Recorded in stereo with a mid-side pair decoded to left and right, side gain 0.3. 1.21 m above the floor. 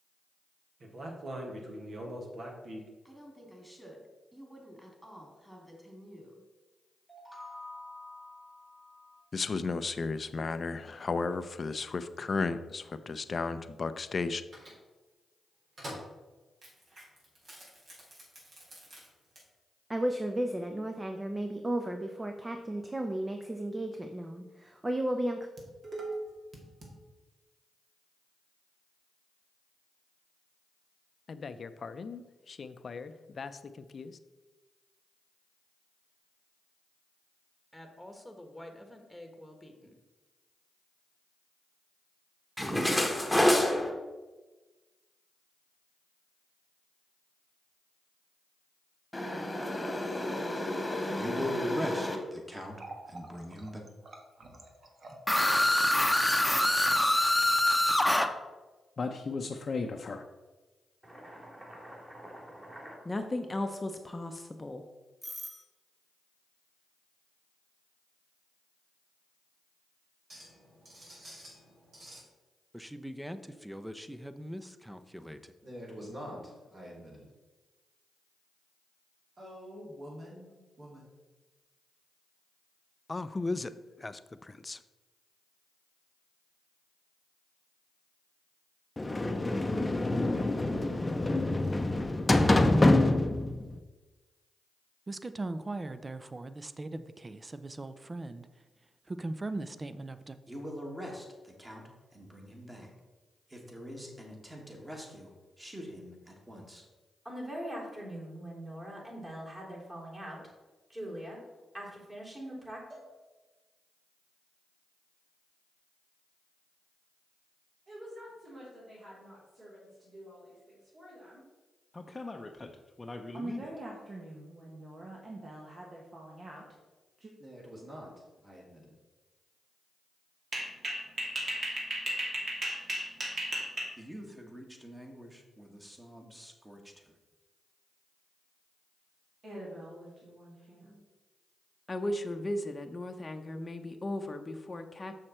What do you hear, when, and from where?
0.8 s a man speaking: 65° right, 2.0 m
3.0 s a woman speaking: 15° right, 3 m
7.1 s a chime: 20° right, 1.7 m
9.3 s a man speaking: 45° left, 0.5 m
14.5 s a microwave: 65° right, 4 m
16.6 s a crack: 65° right, 4 m
19.9 s a woman speaking: 25° right, 0.7 m
25.6 s dishes clattering: 60° right, 2.0 m
31.3 s a man speaking: 55° left, 0.6 m
37.7 s a woman speaking: 5° right, 1.6 m
42.6 s a splash: straight ahead, 1.4 m
49.1 s boiling: 10° left, 1.6 m
51.2 s a man speaking: 20° right, 1.9 m
52.8 s a running tap: 65° right, 1.2 m
55.3 s a scream: straight ahead, 1.1 m
59.0 s a man speaking: 45° left, 0.7 m
61.0 s boiling: 30° right, 3 m
63.0 s a woman speaking: 20° left, 0.7 m
65.2 s a doorbell: straight ahead, 1.2 m
70.3 s a clink: 60° right, 4 m
72.7 s a man speaking: 5° right, 0.7 m
75.6 s a man speaking: 50° right, 4 m
79.4 s a woman speaking: 50° right, 3 m
83.1 s a man speaking: 25° left, 0.5 m
89.0 s a sliding door: 20° left, 0.7 m
95.1 s a woman speaking: 35° right, 0.6 m
100.5 s a man speaking: 25° right, 2.5 m
107.2 s a woman speaking: 30° right, 4 m
112.9 s a cowbell: 60° right, 3.5 m
117.9 s a woman speaking: 55° right, 3.5 m
121.9 s a man speaking: 25° left, 0.7 m
123.3 s a woman speaking: 50° right, 1.4 m
127.4 s a man speaking: 40° right, 3 m
130.5 s a clap: 60° right, 2.5 m
134.0 s a man speaking: 20° right, 1.8 m
139.4 s a woman speaking: 65° right, 2 m
141.9 s a woman speaking: 25° left, 0.8 m